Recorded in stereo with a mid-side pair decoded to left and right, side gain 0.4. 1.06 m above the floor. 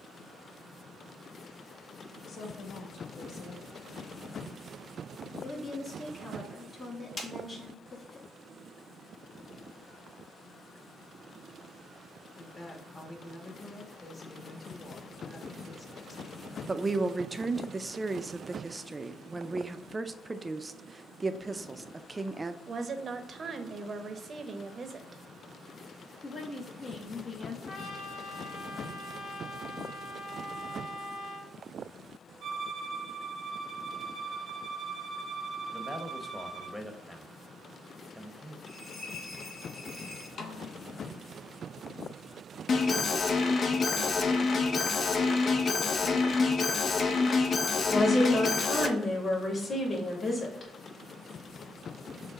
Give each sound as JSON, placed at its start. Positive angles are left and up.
{"t": 2.3, "sound": "a woman speaking", "azimuth_deg": 70, "distance_m": 1.3}
{"t": 5.4, "sound": "a woman speaking", "azimuth_deg": 35, "distance_m": 2.0}
{"t": 7.2, "sound": "a snare drum", "azimuth_deg": 40, "distance_m": 1.4}
{"t": 12.4, "sound": "a woman speaking", "azimuth_deg": 40, "distance_m": 1.4}
{"t": 16.7, "sound": "a woman speaking", "azimuth_deg": -20, "distance_m": 0.5}
{"t": 22.7, "sound": "a woman speaking", "azimuth_deg": -45, "distance_m": 0.8}
{"t": 26.2, "sound": "a woman speaking", "azimuth_deg": 45, "distance_m": 0.9}
{"t": 27.7, "sound": "a trumpet", "azimuth_deg": 60, "distance_m": 2.0}
{"t": 32.4, "sound": "a violin", "azimuth_deg": -60, "distance_m": 0.8}
{"t": 35.7, "sound": "a man speaking", "azimuth_deg": 5, "distance_m": 1.0}
{"t": 38.7, "sound": "a bell", "azimuth_deg": 55, "distance_m": 2.5}
{"t": 40.4, "sound": "a snare drum", "azimuth_deg": 65, "distance_m": 0.7}
{"t": 42.7, "sound": "an alarm", "azimuth_deg": 50, "distance_m": 0.5}
{"t": 47.9, "sound": "a woman speaking", "azimuth_deg": 40, "distance_m": 1.8}